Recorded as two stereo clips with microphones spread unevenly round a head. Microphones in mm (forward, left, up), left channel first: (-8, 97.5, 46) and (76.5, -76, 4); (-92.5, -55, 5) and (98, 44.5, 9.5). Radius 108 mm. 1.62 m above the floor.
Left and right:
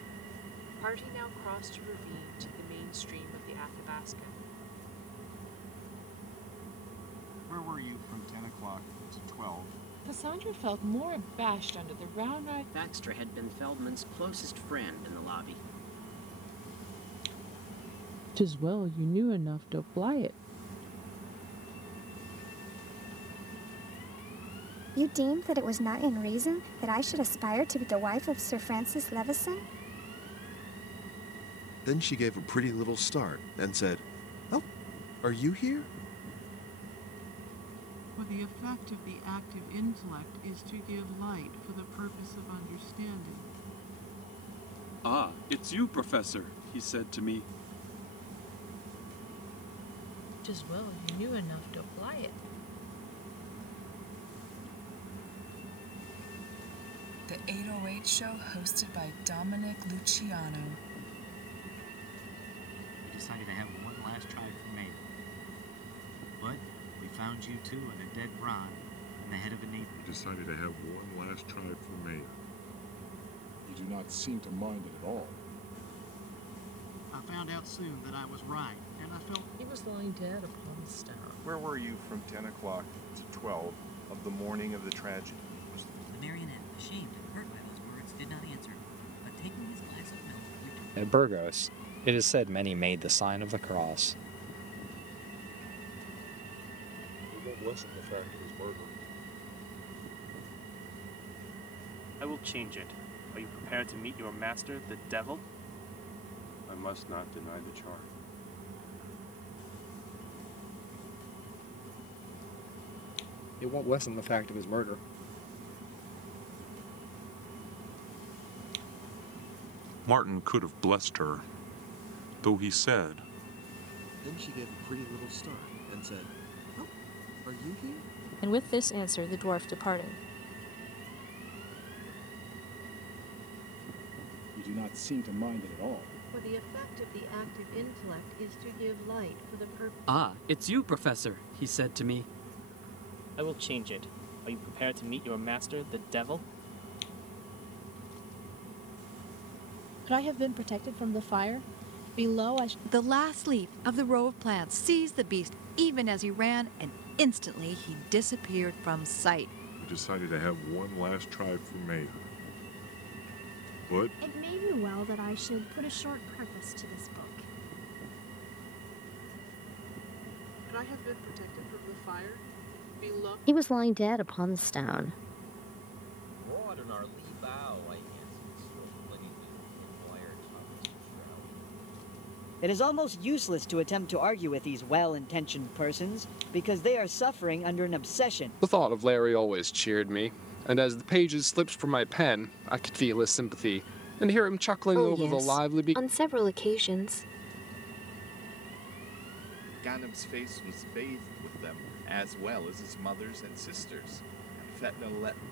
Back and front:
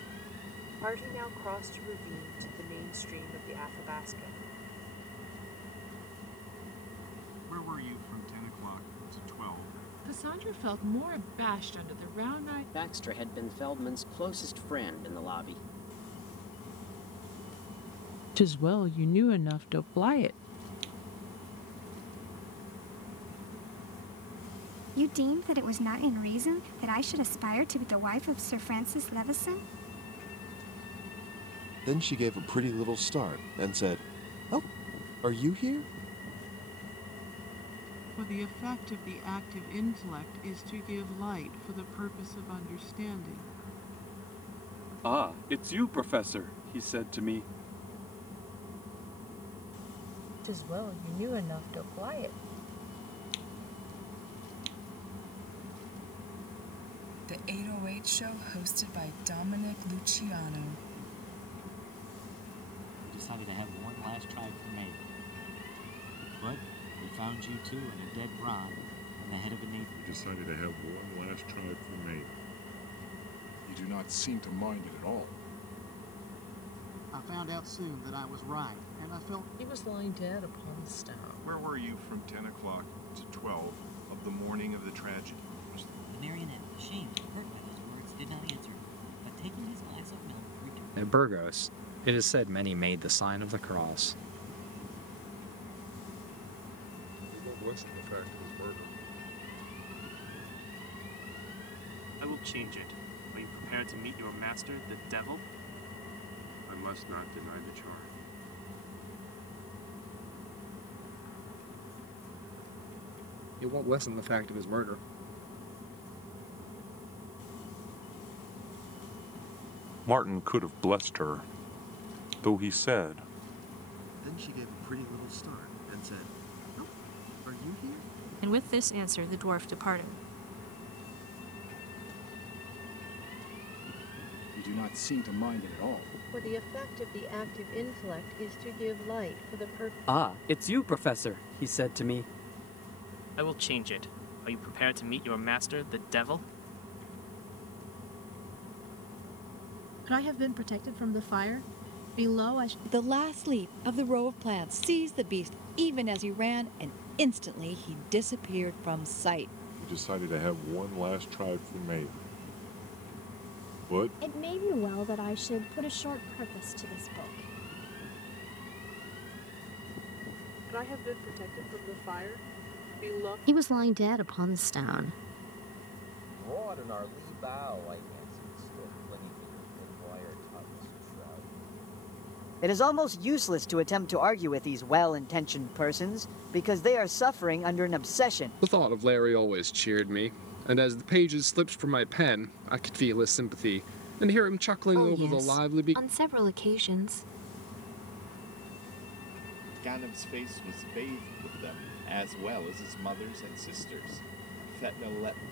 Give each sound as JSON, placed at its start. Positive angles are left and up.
{"t": 0.8, "sound": "a woman speaking", "azimuth_deg": -50}
{"t": 7.5, "sound": "a man speaking", "azimuth_deg": 10}
{"t": 10.1, "sound": "a woman speaking", "azimuth_deg": -5}
{"t": 12.7, "sound": "a man speaking", "azimuth_deg": -80}
{"t": 18.4, "sound": "a woman speaking", "azimuth_deg": -135}
{"t": 25.0, "sound": "a woman speaking", "azimuth_deg": 10}
{"t": 31.9, "sound": "a man speaking", "azimuth_deg": 95}
{"t": 38.2, "sound": "a woman speaking", "azimuth_deg": -60}
{"t": 45.0, "sound": "a man speaking", "azimuth_deg": 110}
{"t": 50.4, "sound": "a woman speaking", "azimuth_deg": 105}
{"t": 57.3, "sound": "a woman speaking", "azimuth_deg": -25}
{"t": 63.1, "sound": "a man speaking", "azimuth_deg": -40}
{"t": 70.0, "sound": "a man speaking", "azimuth_deg": 80}
{"t": 73.7, "sound": "a man speaking", "azimuth_deg": -130}
{"t": 77.1, "sound": "a man speaking", "azimuth_deg": 100}
{"t": 79.6, "sound": "a woman speaking", "azimuth_deg": -110}
{"t": 81.5, "sound": "a man speaking", "azimuth_deg": 15}
{"t": 86.1, "sound": "a man speaking", "azimuth_deg": 90}
{"t": 91.0, "sound": "a man speaking", "azimuth_deg": -10}
{"t": 97.3, "sound": "a man speaking", "azimuth_deg": -5}
{"t": 102.2, "sound": "a man speaking", "azimuth_deg": 20}
{"t": 106.7, "sound": "a man speaking", "azimuth_deg": 55}
{"t": 113.6, "sound": "a man speaking", "azimuth_deg": 65}
{"t": 120.1, "sound": "a man speaking", "azimuth_deg": -55}
{"t": 124.2, "sound": "a man speaking", "azimuth_deg": 0}
{"t": 128.4, "sound": "a woman speaking", "azimuth_deg": 50}
{"t": 134.6, "sound": "a man speaking", "azimuth_deg": -125}
{"t": 136.3, "sound": "a woman speaking", "azimuth_deg": -65}
{"t": 140.1, "sound": "a man speaking", "azimuth_deg": -70}
{"t": 143.4, "sound": "a man speaking", "azimuth_deg": -135}
{"t": 150.1, "sound": "a woman speaking", "azimuth_deg": 0}
{"t": 152.8, "sound": "a woman speaking", "azimuth_deg": -35}
{"t": 159.8, "sound": "a man speaking", "azimuth_deg": 95}
{"t": 164.2, "sound": "a woman speaking", "azimuth_deg": -85}
{"t": 170.7, "sound": "a woman speaking", "azimuth_deg": -55}
{"t": 173.5, "sound": "a woman speaking", "azimuth_deg": 40}
{"t": 176.4, "sound": "a man speaking", "azimuth_deg": -45}
{"t": 182.6, "sound": "a man speaking", "azimuth_deg": 140}
{"t": 188.6, "sound": "a man speaking", "azimuth_deg": 35}
{"t": 194.9, "sound": "a woman speaking", "azimuth_deg": 30}
{"t": 199.8, "sound": "a man speaking", "azimuth_deg": -30}